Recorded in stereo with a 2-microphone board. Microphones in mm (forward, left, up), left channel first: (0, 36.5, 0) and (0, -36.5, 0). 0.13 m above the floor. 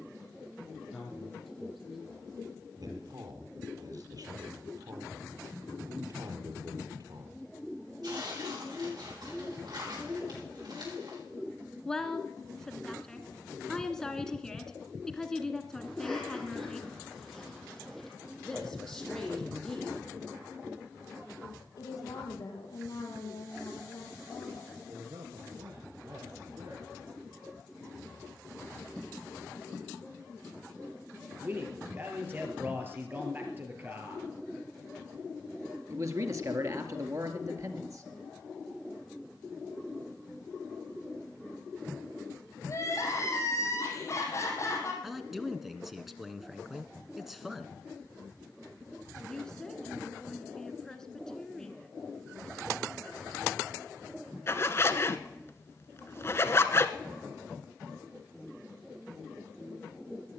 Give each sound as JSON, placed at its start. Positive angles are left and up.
{"t": 0.8, "sound": "a man speaking", "side_deg": 0, "distance_m": 4.0}
{"t": 2.8, "sound": "a man speaking", "side_deg": -60, "distance_m": 3.5}
{"t": 8.0, "sound": "tearing paper", "side_deg": -65, "distance_m": 9.0}
{"t": 11.8, "sound": "a woman speaking", "side_deg": 10, "distance_m": 1.5}
{"t": 15.8, "sound": "a cough", "side_deg": 5, "distance_m": 4.0}
{"t": 18.4, "sound": "a woman speaking", "side_deg": 5, "distance_m": 4.0}
{"t": 21.8, "sound": "a woman speaking", "side_deg": 55, "distance_m": 3.0}
{"t": 24.9, "sound": "a man speaking", "side_deg": -65, "distance_m": 3.0}
{"t": 31.4, "sound": "a man speaking", "side_deg": -25, "distance_m": 3.0}
{"t": 35.9, "sound": "a man speaking", "side_deg": -45, "distance_m": 2.0}
{"t": 42.7, "sound": "crying", "side_deg": 40, "distance_m": 4.0}
{"t": 45.0, "sound": "a man speaking", "side_deg": -5, "distance_m": 1.2}
{"t": 49.3, "sound": "a woman speaking", "side_deg": 10, "distance_m": 1.4}
{"t": 54.5, "sound": "a zipper", "side_deg": 35, "distance_m": 0.9}